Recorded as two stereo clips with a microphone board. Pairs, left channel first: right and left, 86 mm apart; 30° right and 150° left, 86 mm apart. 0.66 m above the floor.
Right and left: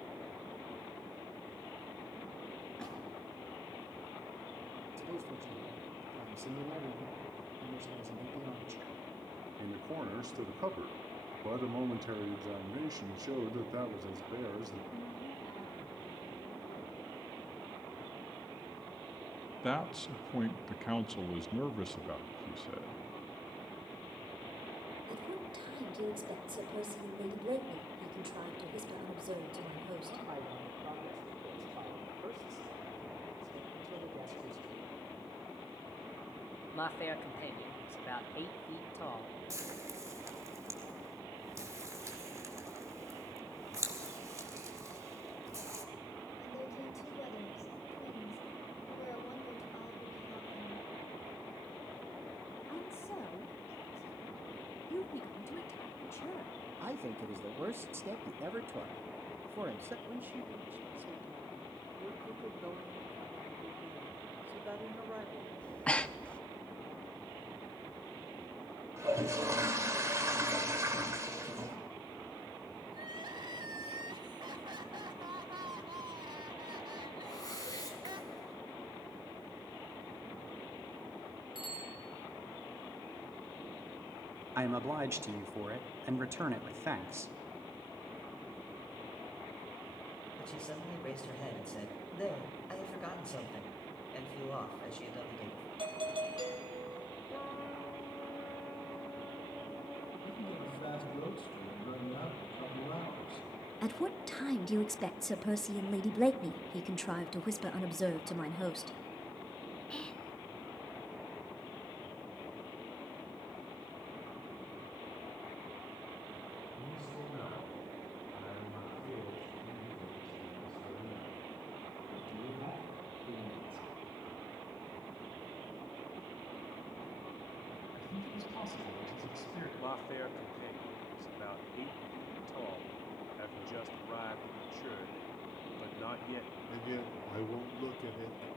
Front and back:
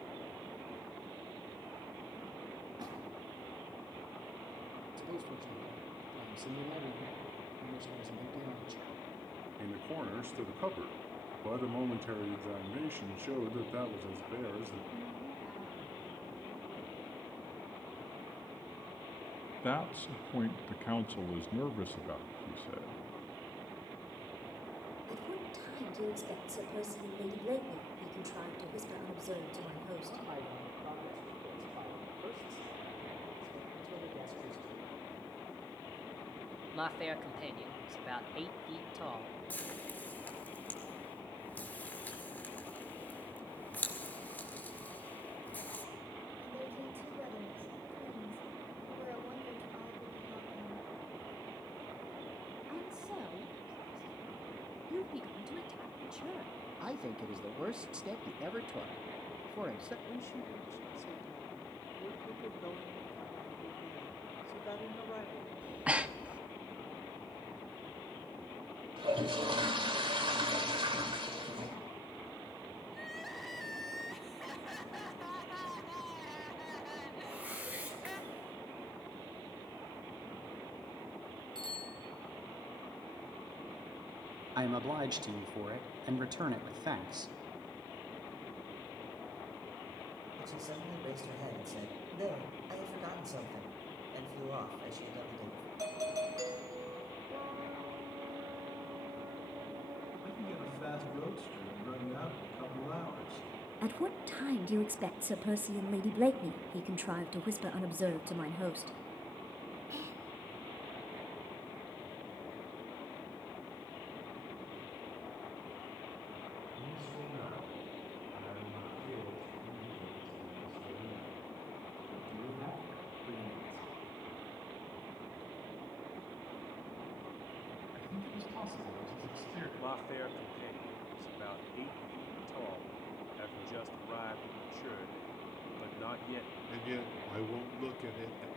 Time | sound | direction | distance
2.8 | a splash | 170° right | 7 m
5.0 | a man speaking | 140° left | 1.3 m
9.6 | a man speaking | 100° left | 1.1 m
14.9 | a woman speaking | 130° right | 6 m
19.6 | a man speaking | 15° right | 0.7 m
25.1 | a woman speaking | 105° left | 2.5 m
30.1 | a man speaking | 125° left | 1.9 m
36.7 | a man speaking | 130° right | 0.8 m
39.5 | frying | 40° left | 2 m
46.4 | a woman speaking | 145° right | 3.5 m
52.7 | a woman speaking | 135° right | 1.1 m
56.8 | a man speaking | 85° left | 0.5 m
60.1 | a woman speaking | 25° left | 1.2 m
65.6 | breathing | 150° right | 0.7 m
69.0 | a toilet flushing | 145° left | 2 m
72.9 | crying | 60° left | 1.1 m
77.2 | a whoosh | 140° right | 4.5 m
81.5 | a bicycle bell | 115° left | 6.5 m
84.5 | a man speaking | 140° left | 0.8 m
90.4 | a man speaking | 170° right | 3.5 m
95.8 | a doorbell | 100° left | 4.5 m
97.3 | a trumpet | 170° right | 3 m
100.2 | a man speaking | 115° right | 6 m
103.8 | a woman speaking | 170° right | 0.7 m
109.9 | whispering | 165° right | 0.8 m
116.8 | a man speaking | 170° right | 5 m
122.1 | a man speaking | 85° left | 6 m
127.9 | a man speaking | 135° right | 5 m
129.8 | a man speaking | 65° right | 0.8 m
136.7 | a man speaking | 125° right | 1.2 m